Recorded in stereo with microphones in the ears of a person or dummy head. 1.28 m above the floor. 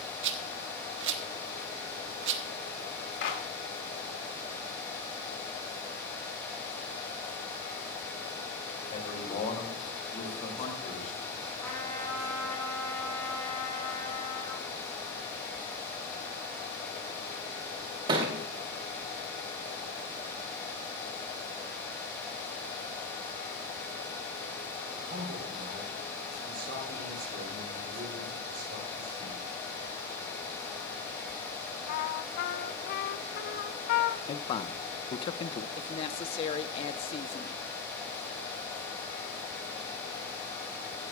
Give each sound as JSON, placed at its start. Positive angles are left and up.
{"t": 0.2, "sound": "a rattle", "side_deg": -75, "distance_m": 1.1}
{"t": 3.2, "sound": "a clap", "side_deg": 80, "distance_m": 2.5}
{"t": 8.9, "sound": "a man speaking", "side_deg": 35, "distance_m": 3.0}
{"t": 11.6, "sound": "a trumpet", "side_deg": 10, "distance_m": 6.0}
{"t": 18.1, "sound": "a thud", "side_deg": -30, "distance_m": 1.2}
{"t": 25.1, "sound": "a man speaking", "side_deg": -60, "distance_m": 3.5}
{"t": 31.9, "sound": "a trumpet", "side_deg": 65, "distance_m": 1.0}
{"t": 34.3, "sound": "a man speaking", "side_deg": 30, "distance_m": 0.5}
{"t": 35.8, "sound": "a woman speaking", "side_deg": 40, "distance_m": 0.8}